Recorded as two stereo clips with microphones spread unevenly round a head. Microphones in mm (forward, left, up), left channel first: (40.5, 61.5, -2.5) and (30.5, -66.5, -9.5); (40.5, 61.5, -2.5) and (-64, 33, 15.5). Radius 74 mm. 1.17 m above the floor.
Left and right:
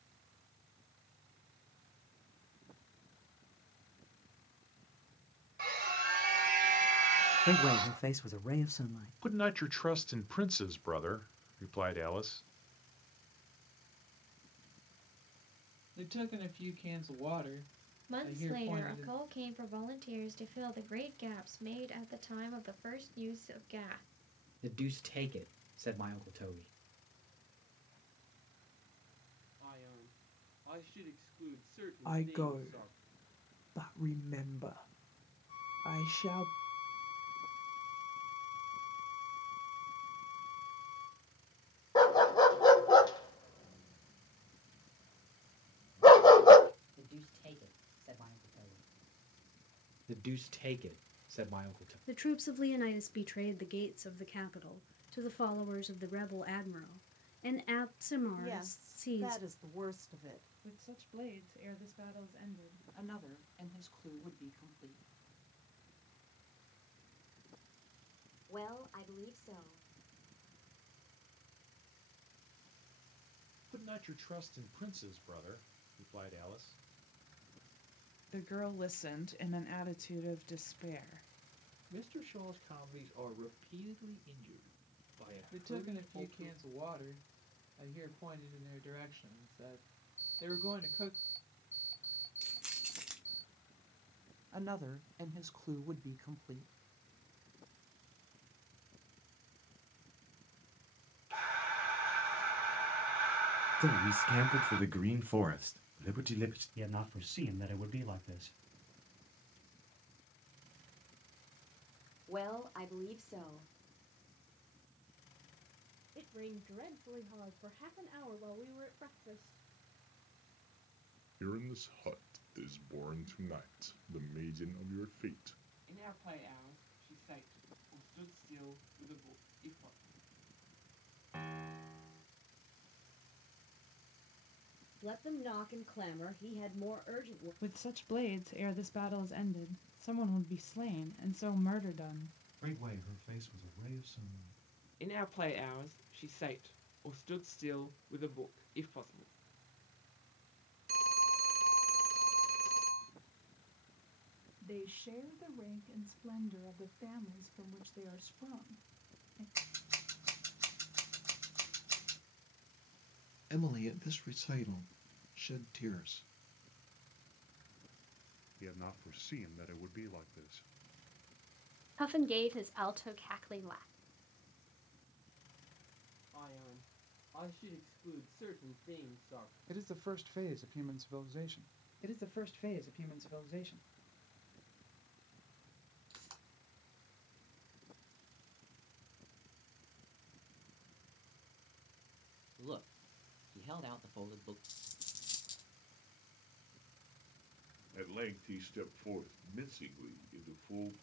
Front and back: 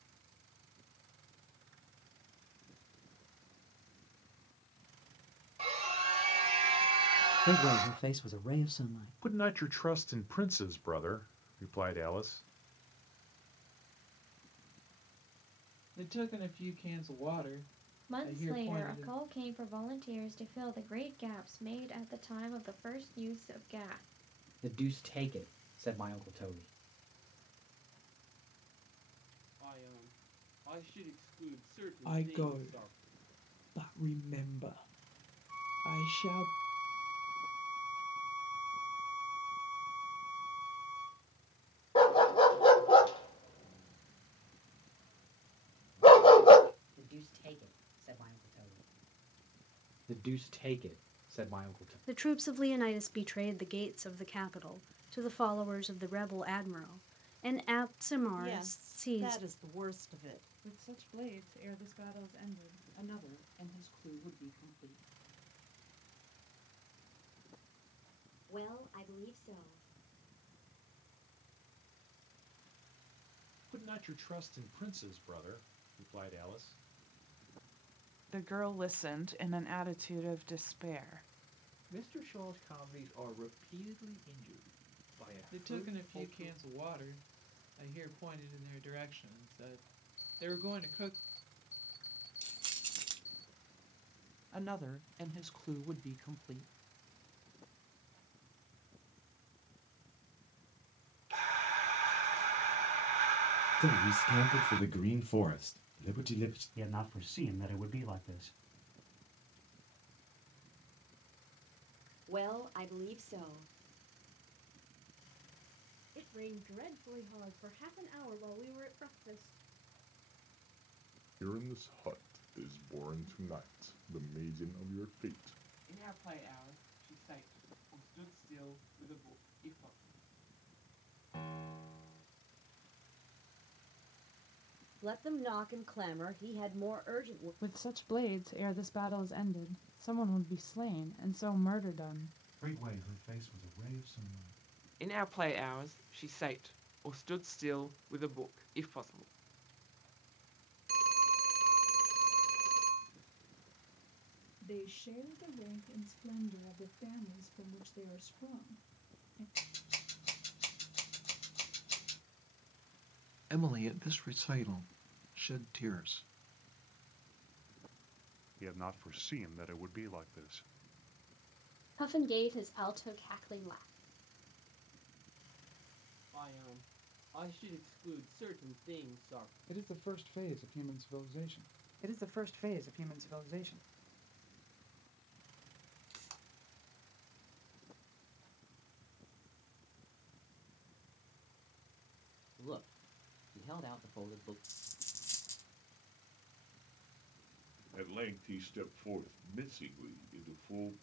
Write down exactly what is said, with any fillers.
Straightway her face was a ray of sunlight. Put not your trust in princes, brother, replied Alice. It took in a few cans of water. Months later, a call came for volunteers to fill the great gaps made at the time of the first use of gas. The deuce take it, said my Uncle Toby. I um, I should exclude certain I things. I go, are... but remember, I shall. The deuce take it, said my Uncle Toby. The deuce take it, said my Uncle Toby. The troops of Leonidas betrayed the gates of the capital to the followers of the rebel admiral, and Apsimarus yes, seized. That is the worst of it. With such blades, ere this battle is ended, another, and his clue would be complete. Well, I believe so. Put not your trust in princes, brother, replied Alice. The girl listened in an attitude of despair. Mister Shaw's comedies are repeatedly injured by a... They took in a few cans of water. I hear pointed in their direction and said they were going to cook. Another, and his clue would be complete. So we scampered for the green forest. Liberty, liberty. He had not foreseen that it would be like this. Well, I believe so. It rained dreadfully hard for half an hour while we were at breakfast. Here in this hut is born tonight the maiden of your fate. In our play hours, she sate or stood still with a book, if possible. Let them knock and clamor. He had more urgent work. With such blades, ere this battle is ended, someone would be slain, and so murder done. Straightway her face was a ray of sunlight. In our play hours, she sate, or stood still with a book, if possible. They share the rank and splendor of the families from which they are sprung. Emily, at this recital, shed tears. He had not foreseen that it would be like this. Puffin gave his alto cackling laugh. I, um, I should exclude certain things, sir. It is the first phase of human civilization. It is the first phase of human civilization. Look, he held out the folded book. At length he stepped forth mincingly into full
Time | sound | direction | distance
5.6 | a scream | 110° right | 1.6 m
7.5 | a man speaking | 20° left | 0.7 m
9.2 | a man speaking | straight ahead | 0.5 m
16.0 | a woman speaking | 50° right | 2 m
18.1 | a woman speaking | 80° right | 1.1 m
24.6 | a man speaking | 80° right | 1.3 m
29.6 | a man speaking | 130° right | 1.3 m
32.0 | a woman speaking | 20° left | 1.0 m
35.5 | a violin | 120° left | 0.8 m
42.0 | a dog barking | 45° left | 1.3 m
47.0 | a man speaking | 145° right | 1.9 m
50.1 | a man speaking | 80° right | 1.2 m
52.1 | a woman speaking | 95° left | 0.9 m
58.4 | a woman speaking | 150° right | 0.7 m
60.6 | a woman speaking | 135° right | 1.3 m
62.9 | a woman speaking | 5° right | 1.4 m
68.5 | a woman speaking | 15° left | 1.6 m
73.7 | a man speaking | 130° right | 0.8 m
78.3 | a woman speaking | 115° left | 0.8 m
81.9 | a man speaking | 70° right | 1.3 m
85.5 | a woman speaking | 160° right | 1.2 m
90.2 | an alarm clock | 10° left | 1.9 m
92.4 | keys jangling | straight behind | 0.6 m
94.5 | a woman speaking | 65° right | 0.5 m
101.3 | breathing | 175° right | 1.6 m
103.8 | a man speaking | 20° right | 0.9 m
106.8 | a man speaking | 65° right | 2.5 m
112.3 | a woman speaking | straight behind | 1.3 m
116.2 | a woman speaking | 155° right | 0.8 m
121.4 | a man speaking | 90° right | 0.6 m
125.9 | a woman speaking | 55° right | 2 m
131.3 | a piano | 25° right | 1.1 m
135.0 | a woman speaking | 140° left | 0.7 m
137.6 | a woman speaking | 60° left | 0.5 m
142.6 | a man speaking | 60° right | 2.5 m
145.0 | a woman speaking | 95° left | 0.7 m
150.9 | a phone ringing | 140° right | 0.6 m
154.6 | a woman speaking | 20° right | 1.3 m
159.6 | scissors | 25° right | 1.9 m
163.5 | a man speaking | 115° left | 0.9 m
168.6 | a man speaking | 110° left | 0.6 m
172.0 | a woman speaking | 20° right | 0.8 m
176.3 | a man speaking | 155° left | 1.1 m
179.7 | a man speaking | 35° right | 0.8 m
182.0 | a man speaking | 130° left | 1.0 m
186.1 | a pop | 150° right | 2 m
192.6 | a man speaking | 50° right | 1.0 m
194.6 | a dropped coin | 80° left | 1.2 m
197.9 | a man speaking | 130° right | 1.2 m